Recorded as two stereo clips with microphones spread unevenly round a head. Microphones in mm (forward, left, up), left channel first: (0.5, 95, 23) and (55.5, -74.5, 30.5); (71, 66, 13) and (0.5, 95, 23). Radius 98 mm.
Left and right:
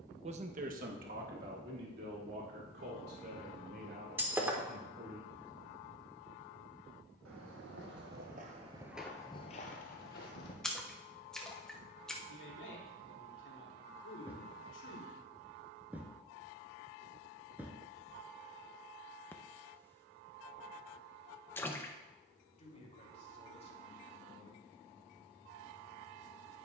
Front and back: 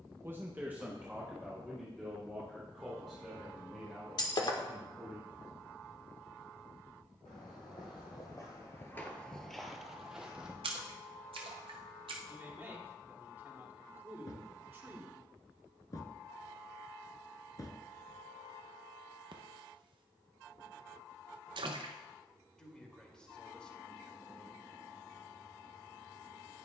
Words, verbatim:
Wasn't there some talk about Whitney Bill Walker cultists having made out with her in the forties? We may make, but we cannot conclude, a treaty. Do me a credit, this is all listening on camera, by the way.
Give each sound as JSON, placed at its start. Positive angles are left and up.
{"t": 0.2, "sound": "a man speaking", "azimuth_deg": -130, "distance_m": 0.6}
{"t": 4.2, "sound": "breaking glass", "azimuth_deg": 5, "distance_m": 1.2}
{"t": 7.2, "sound": "footsteps", "azimuth_deg": -85, "distance_m": 2.5}
{"t": 10.6, "sound": "a splash", "azimuth_deg": -165, "distance_m": 0.6}
{"t": 12.3, "sound": "a man speaking", "azimuth_deg": 95, "distance_m": 3.0}
{"t": 14.2, "sound": "a thud", "azimuth_deg": 0, "distance_m": 1.2}
{"t": 19.3, "sound": "a splash", "azimuth_deg": -175, "distance_m": 0.6}
{"t": 22.6, "sound": "a man speaking", "azimuth_deg": 55, "distance_m": 2.5}